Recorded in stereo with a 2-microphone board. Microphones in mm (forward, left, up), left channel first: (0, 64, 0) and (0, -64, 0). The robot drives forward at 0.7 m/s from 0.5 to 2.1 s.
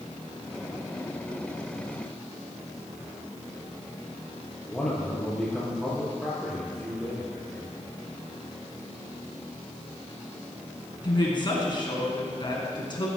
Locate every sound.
4.7 s a man speaking: 5° left (ahead or behind), 4 m
11.0 s a woman speaking: 35° left (ahead or behind), 2.5 m